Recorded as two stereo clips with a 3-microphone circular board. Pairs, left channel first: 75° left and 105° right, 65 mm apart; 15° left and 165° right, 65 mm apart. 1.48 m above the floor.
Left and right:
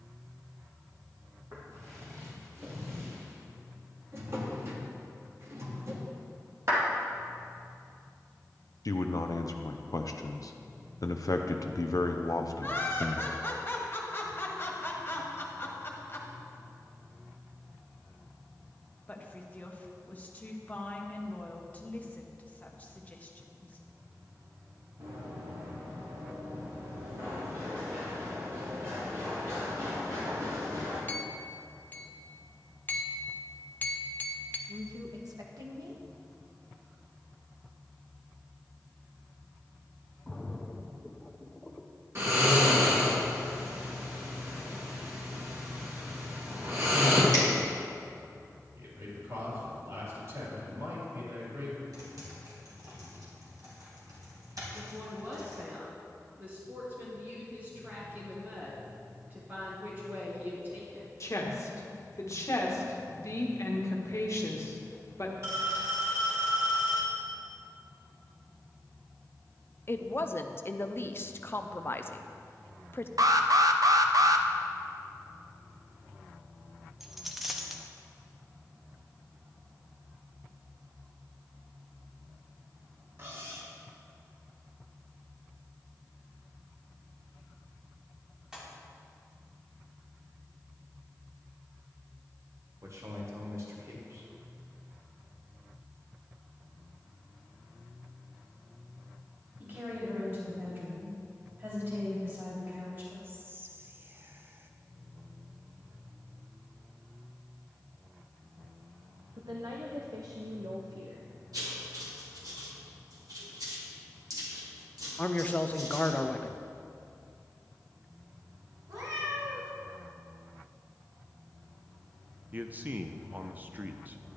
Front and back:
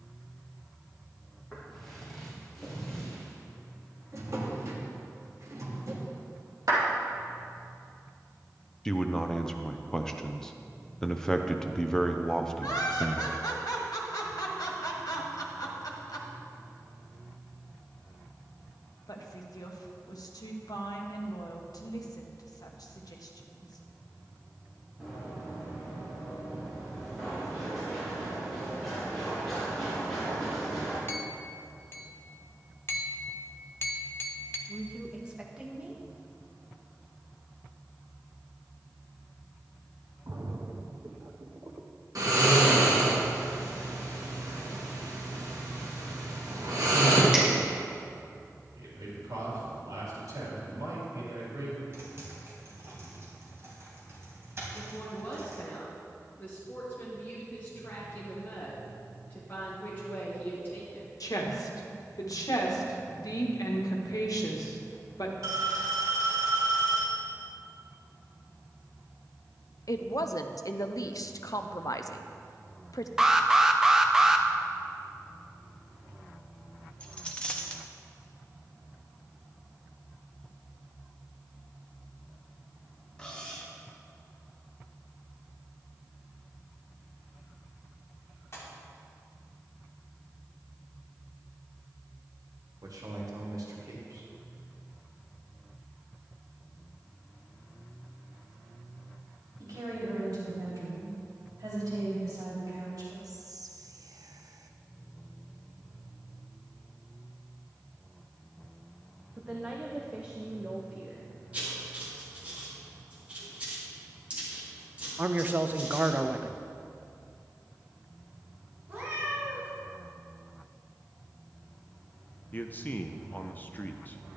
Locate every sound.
1.5 s footsteps: 70° right, 3.5 m; by 3.3 s 65° right, 5.5 m
4.1 s a drawer: 140° right, 1.3 m
6.7 s a clap: 140° right, 2.5 m
8.8 s a man speaking: 95° left, 0.5 m
12.6 s laughter: 25° left, 1.7 m
19.1 s a woman speaking: 10° left, 1.2 m
25.0 s running footsteps: 85° right, 4 m; by 31.0 s 75° right, 7.5 m
31.1 s a clink: 35° left, 0.8 m
34.7 s a woman speaking: 90° right, 1.5 m
40.3 s a splash: 155° left, 0.8 m
42.1 s snoring: 150° right, 2 m
47.3 s a finger snap: 90° right, 3 m
48.8 s a man speaking: 145° right, 4 m
51.9 s typing on a keyboard: 120° right, 3.5 m
54.7 s a woman speaking: 45° right, 1.7 m
61.2 s a woman speaking: 35° left, 1.4 m
65.4 s a phone ringing: 145° right, 2.5 m
69.9 s a woman speaking: 25° left, 0.6 m
73.2 s an alarm: 85° right, 0.6 m
77.0 s a dropped coin: 20° right, 0.8 m
83.2 s cutlery clinking: 60° right, 1.5 m
88.5 s a pop: 25° right, 2 m
92.8 s a man speaking: 145° right, 1.3 m
99.6 s a woman speaking: 160° right, 3 m
103.2 s whispering: 160° right, 0.8 m
109.4 s a woman speaking: 95° right, 0.8 m
111.5 s writing: 100° right, 2.5 m
115.2 s a man speaking: 135° left, 0.5 m
118.9 s a cat meowing: 105° right, 3.5 m
122.5 s a man speaking: 45° right, 0.6 m